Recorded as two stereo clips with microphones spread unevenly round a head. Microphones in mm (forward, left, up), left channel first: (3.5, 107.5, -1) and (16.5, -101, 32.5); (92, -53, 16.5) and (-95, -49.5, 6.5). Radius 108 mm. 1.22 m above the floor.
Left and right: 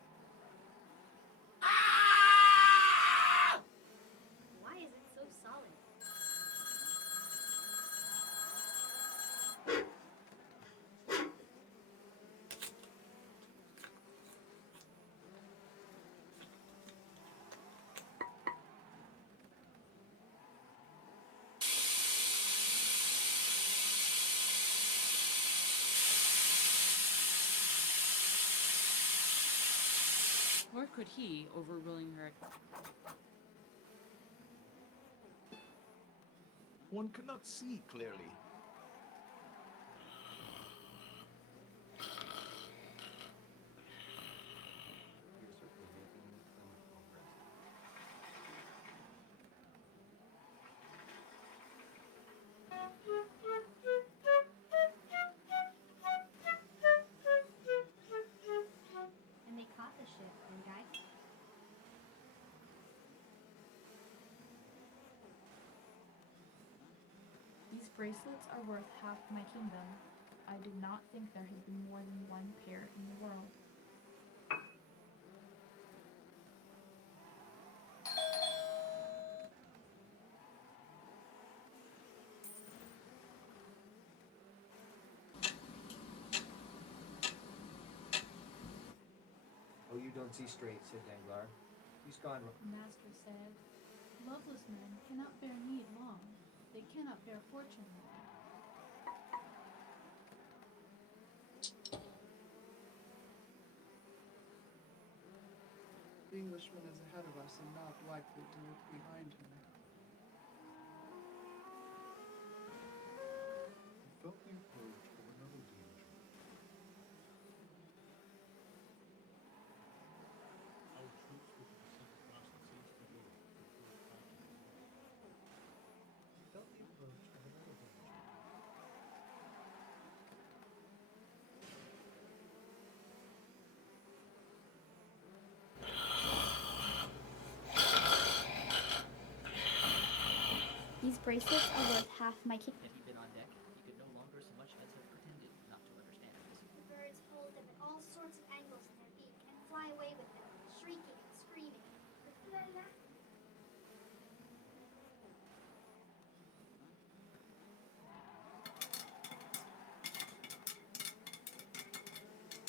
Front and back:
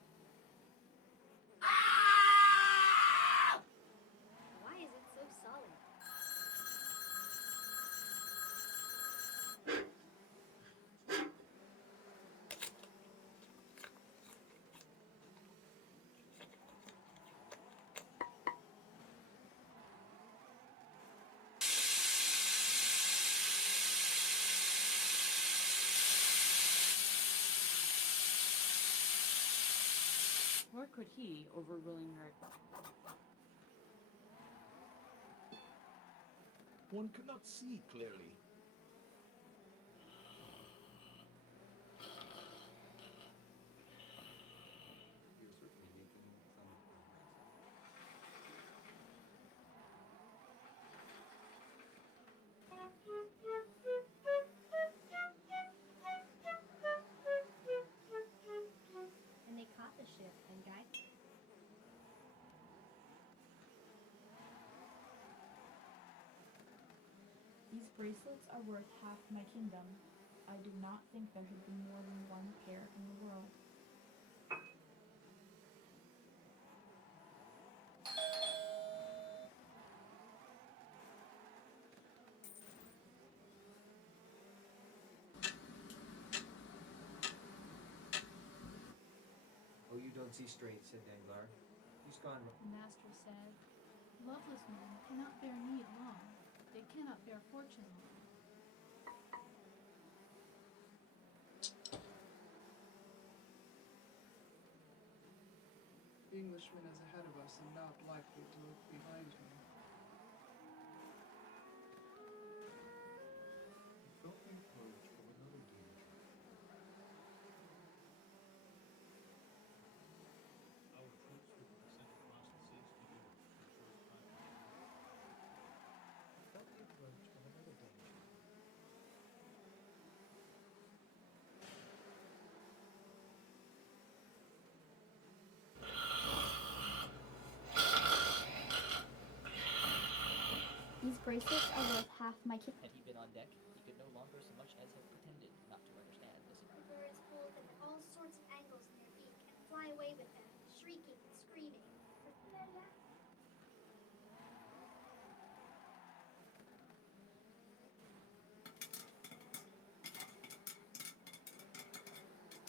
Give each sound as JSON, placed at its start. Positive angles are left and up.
{"t": 1.6, "sound": "a scream", "azimuth_deg": 20, "distance_m": 2.5}
{"t": 4.5, "sound": "a woman speaking", "azimuth_deg": -50, "distance_m": 0.9}
{"t": 6.0, "sound": "a phone ringing", "azimuth_deg": 20, "distance_m": 3.0}
{"t": 9.7, "sound": "a dog barking", "azimuth_deg": 170, "distance_m": 1.7}
{"t": 12.5, "sound": "chewing", "azimuth_deg": -80, "distance_m": 0.8}
{"t": 18.2, "sound": "frying", "azimuth_deg": -40, "distance_m": 0.6}
{"t": 21.6, "sound": "frying", "azimuth_deg": -90, "distance_m": 1.0}
{"t": 25.9, "sound": "frying", "azimuth_deg": -5, "distance_m": 1.0}
{"t": 30.7, "sound": "a woman speaking", "azimuth_deg": 80, "distance_m": 0.6}
{"t": 32.4, "sound": "a zipper", "azimuth_deg": -15, "distance_m": 0.7}
{"t": 35.5, "sound": "a guitar", "azimuth_deg": 180, "distance_m": 0.7}
{"t": 36.9, "sound": "a man speaking", "azimuth_deg": 170, "distance_m": 0.5}
{"t": 39.9, "sound": "snoring", "azimuth_deg": 65, "distance_m": 0.6}
{"t": 45.3, "sound": "a man speaking", "azimuth_deg": 10, "distance_m": 2.0}
{"t": 47.6, "sound": "a sliding door", "azimuth_deg": 10, "distance_m": 3.0}
{"t": 52.7, "sound": "a flute", "azimuth_deg": 90, "distance_m": 0.5}
{"t": 59.5, "sound": "a woman speaking", "azimuth_deg": -150, "distance_m": 1.5}
{"t": 60.9, "sound": "dishes clattering", "azimuth_deg": -30, "distance_m": 1.4}
{"t": 67.7, "sound": "a woman speaking", "azimuth_deg": 125, "distance_m": 1.1}
{"t": 74.5, "sound": "a piano", "azimuth_deg": 105, "distance_m": 0.7}
{"t": 78.0, "sound": "a doorbell", "azimuth_deg": 140, "distance_m": 0.9}
{"t": 82.4, "sound": "a dropped coin", "azimuth_deg": 0, "distance_m": 3.0}
{"t": 85.3, "sound": "ticking", "azimuth_deg": 25, "distance_m": 0.6}
{"t": 89.9, "sound": "a man speaking", "azimuth_deg": -175, "distance_m": 1.9}
{"t": 92.6, "sound": "a woman speaking", "azimuth_deg": 20, "distance_m": 1.0}
{"t": 99.1, "sound": "frying", "azimuth_deg": 155, "distance_m": 1.5}
{"t": 101.6, "sound": "a gunshot", "azimuth_deg": 20, "distance_m": 0.8}
{"t": 106.3, "sound": "a woman speaking", "azimuth_deg": 5, "distance_m": 2.5}
{"t": 110.6, "sound": "a flute", "azimuth_deg": -170, "distance_m": 1.9}
{"t": 114.0, "sound": "a man speaking", "azimuth_deg": -5, "distance_m": 1.5}
{"t": 120.9, "sound": "a man speaking", "azimuth_deg": -5, "distance_m": 3.5}
{"t": 126.4, "sound": "a man speaking", "azimuth_deg": -35, "distance_m": 1.1}
{"t": 131.6, "sound": "a gunshot", "azimuth_deg": -20, "distance_m": 2.5}
{"t": 135.8, "sound": "snoring", "azimuth_deg": 160, "distance_m": 1.7}
{"t": 141.0, "sound": "a woman speaking", "azimuth_deg": 65, "distance_m": 0.7}
{"t": 142.8, "sound": "a man speaking", "azimuth_deg": -120, "distance_m": 1.0}
{"t": 146.8, "sound": "a woman speaking", "azimuth_deg": 15, "distance_m": 3.0}
{"t": 152.4, "sound": "a child speaking", "azimuth_deg": 65, "distance_m": 1.0}
{"t": 158.7, "sound": "a pop", "azimuth_deg": 50, "distance_m": 1.1}